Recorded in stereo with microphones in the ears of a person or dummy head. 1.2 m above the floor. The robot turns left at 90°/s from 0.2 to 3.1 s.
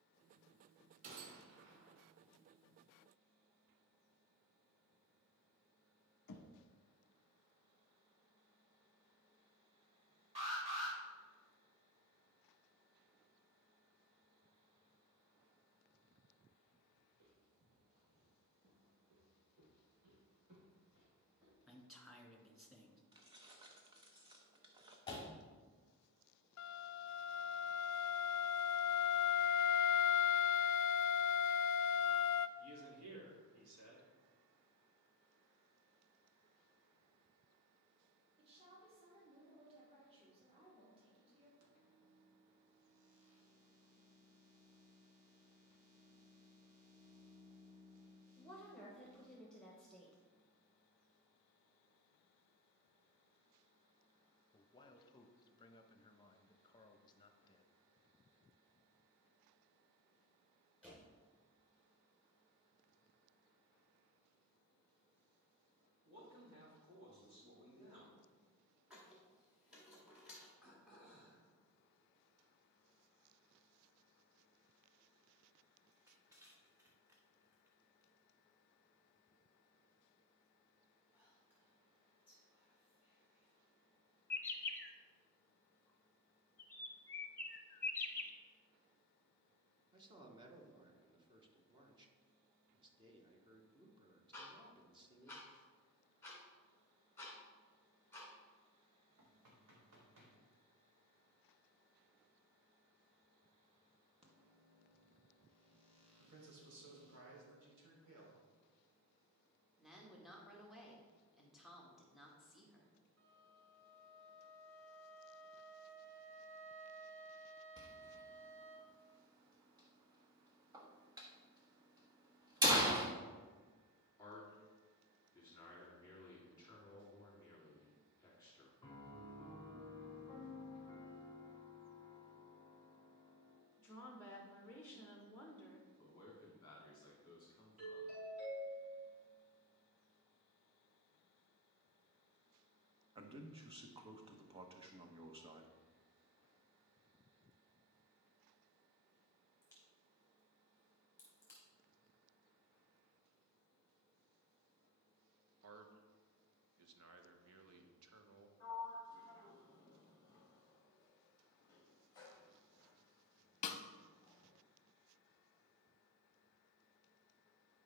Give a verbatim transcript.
I'm tired of these things. He isn't here, he said. It shall be summoned in the Lord I choose, and I will take it to your book. What on earth had put him into that state? A wild hope to bring up in her mind that Carl was not dead. What can have caused the slowing down? I saw a meadowlark on the first of March. This day I heard bluebirds and robins singing. The princess was so surprised that she turned pale. Nan would not run away, and Tom did not see her. Art is neither merely internal nor merely external. Drawn by admiration and wonder. But where could batteries like those come from? And didn't you sit close to the partition on your side? Art is neither merely internal.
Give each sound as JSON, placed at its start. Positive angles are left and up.
{"t": 1.0, "sound": "a gunshot", "azimuth_deg": -45, "distance_m": 1.2}
{"t": 6.3, "sound": "knocking", "side_deg": 55, "distance_m": 0.9}
{"t": 10.3, "sound": "an alarm", "side_deg": -25, "distance_m": 2.0}
{"t": 17.1, "sound": "footsteps", "side_deg": -55, "distance_m": 3.0}
{"t": 21.7, "sound": "a man speaking", "side_deg": 0, "distance_m": 2.0}
{"t": 23.1, "sound": "keys jangling", "side_deg": -20, "distance_m": 0.8}
{"t": 25.1, "sound": "a door slam", "side_deg": 25, "distance_m": 1.6}
{"t": 26.6, "sound": "a flute", "side_deg": 65, "distance_m": 0.6}
{"t": 32.6, "sound": "a man speaking", "side_deg": -80, "distance_m": 3.0}
{"t": 38.4, "sound": "a woman speaking", "side_deg": -30, "distance_m": 2.5}
{"t": 41.6, "sound": "a microwave", "side_deg": -90, "distance_m": 2.5}
{"t": 48.4, "sound": "a woman speaking", "side_deg": 5, "distance_m": 1.1}
{"t": 54.5, "sound": "a man speaking", "side_deg": 25, "distance_m": 0.8}
{"t": 60.8, "sound": "a door slam", "side_deg": -10, "distance_m": 3.5}
{"t": 66.0, "sound": "a man speaking", "side_deg": -45, "distance_m": 3.5}
{"t": 68.9, "sound": "a squeak", "side_deg": 0, "distance_m": 1.0}
{"t": 70.6, "sound": "throat clearing", "side_deg": 0, "distance_m": 3.5}
{"t": 75.9, "sound": "crushing", "side_deg": -15, "distance_m": 1.3}
{"t": 81.1, "sound": "whispering", "side_deg": -5, "distance_m": 3.5}
{"t": 84.3, "sound": "a bird", "side_deg": 15, "distance_m": 1.0}
{"t": 89.9, "sound": "a man speaking", "side_deg": -20, "distance_m": 1.1}
{"t": 94.3, "sound": "ticking", "side_deg": 10, "distance_m": 2.0}
{"t": 99.2, "sound": "knocking", "side_deg": -75, "distance_m": 2.0}
{"t": 104.2, "sound": "a microwave", "side_deg": -25, "distance_m": 0.9}
{"t": 106.2, "sound": "a man speaking", "side_deg": -90, "distance_m": 3.0}
{"t": 109.8, "sound": "a woman speaking", "side_deg": 0, "distance_m": 1.7}
{"t": 113.2, "sound": "a flute", "side_deg": -75, "distance_m": 2.5}
{"t": 117.8, "sound": "a door slam", "side_deg": -20, "distance_m": 1.0}
{"t": 124.2, "sound": "a man speaking", "side_deg": 20, "distance_m": 3.0}
{"t": 128.8, "sound": "a piano", "side_deg": 15, "distance_m": 3.0}
{"t": 133.8, "sound": "a woman speaking", "side_deg": 10, "distance_m": 1.3}
{"t": 136.0, "sound": "a man speaking", "side_deg": 20, "distance_m": 2.5}
{"t": 137.8, "sound": "a doorbell", "side_deg": -35, "distance_m": 3.5}
{"t": 143.2, "sound": "a man speaking", "side_deg": -25, "distance_m": 0.9}
{"t": 149.6, "sound": "a crack", "side_deg": 15, "distance_m": 2.5}
{"t": 155.6, "sound": "a man speaking", "side_deg": -70, "distance_m": 1.0}
{"t": 158.6, "sound": "a sliding door", "side_deg": 15, "distance_m": 1.7}
{"t": 163.6, "sound": "a snare drum", "side_deg": 40, "distance_m": 0.8}